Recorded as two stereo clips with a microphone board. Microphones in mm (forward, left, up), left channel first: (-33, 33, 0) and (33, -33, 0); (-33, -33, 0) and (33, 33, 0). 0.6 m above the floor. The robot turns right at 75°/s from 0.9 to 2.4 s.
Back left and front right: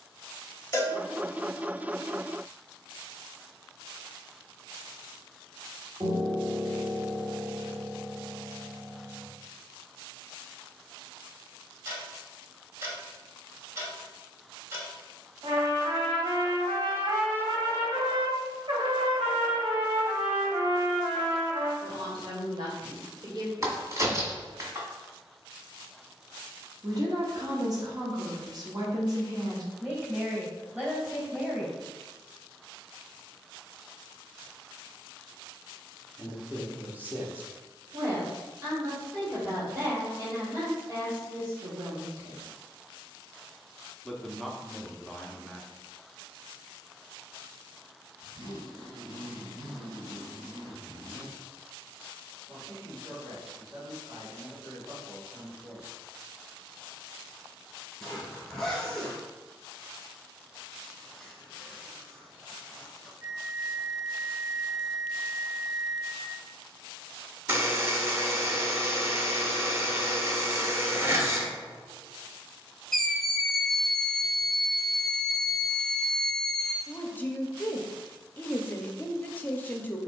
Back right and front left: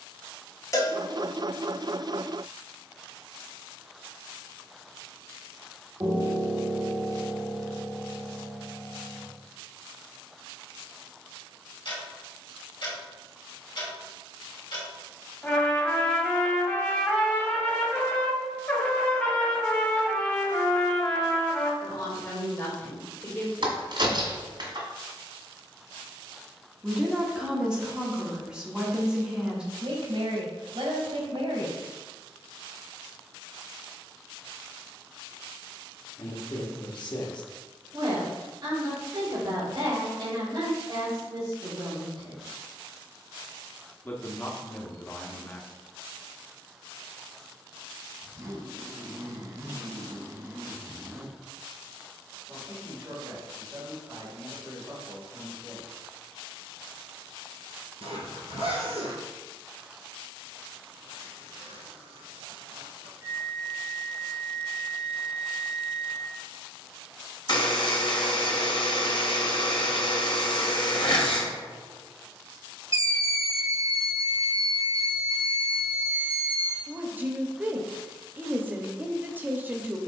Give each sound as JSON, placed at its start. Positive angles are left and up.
{"t": 0.7, "sound": "a cowbell", "azimuth_deg": -175, "distance_m": 1.2}
{"t": 6.0, "sound": "a piano", "azimuth_deg": -5, "distance_m": 1.5}
{"t": 11.8, "sound": "ticking", "azimuth_deg": -105, "distance_m": 2.5}
{"t": 15.4, "sound": "a trumpet", "azimuth_deg": -60, "distance_m": 2.5}
{"t": 21.8, "sound": "a woman speaking", "azimuth_deg": -80, "distance_m": 3.0}
{"t": 23.6, "sound": "a crack", "azimuth_deg": 10, "distance_m": 1.8}
{"t": 26.8, "sound": "a woman speaking", "azimuth_deg": -35, "distance_m": 1.5}
{"t": 29.8, "sound": "a woman speaking", "azimuth_deg": 30, "distance_m": 3.0}
{"t": 36.2, "sound": "a man speaking", "azimuth_deg": -110, "distance_m": 1.5}
{"t": 37.9, "sound": "a woman speaking", "azimuth_deg": 5, "distance_m": 3.0}
{"t": 44.0, "sound": "a man speaking", "azimuth_deg": -140, "distance_m": 0.8}
{"t": 48.2, "sound": "a zipper", "azimuth_deg": -10, "distance_m": 1.6}
{"t": 52.5, "sound": "a man speaking", "azimuth_deg": -10, "distance_m": 2.5}
{"t": 58.0, "sound": "a zipper", "azimuth_deg": 40, "distance_m": 3.0}
{"t": 63.2, "sound": "a flute", "azimuth_deg": 35, "distance_m": 0.8}
{"t": 67.5, "sound": "a buzzer", "azimuth_deg": -105, "distance_m": 1.3}
{"t": 72.9, "sound": "a scream", "azimuth_deg": 45, "distance_m": 0.9}
{"t": 76.9, "sound": "a woman speaking", "azimuth_deg": 90, "distance_m": 0.9}